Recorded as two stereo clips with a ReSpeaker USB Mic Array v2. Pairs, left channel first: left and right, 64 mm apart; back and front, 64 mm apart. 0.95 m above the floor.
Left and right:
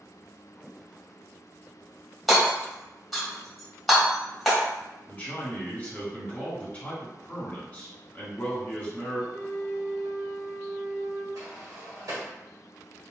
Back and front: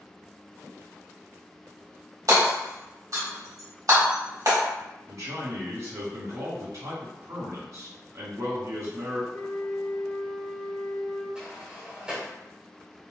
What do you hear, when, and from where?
2.3 s hammering: straight ahead, 1.4 m
5.1 s a man speaking: 25° left, 1.5 m
9.3 s a flute: 160° left, 1.1 m
11.3 s a sliding door: 75° right, 1.0 m